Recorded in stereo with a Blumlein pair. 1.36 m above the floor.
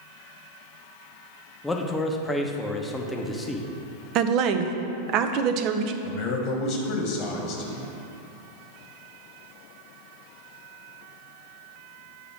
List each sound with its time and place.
1.6 s a man speaking: 10° left, 0.8 m
4.2 s a woman speaking: 40° right, 0.5 m
6.0 s a man speaking: 40° left, 1.2 m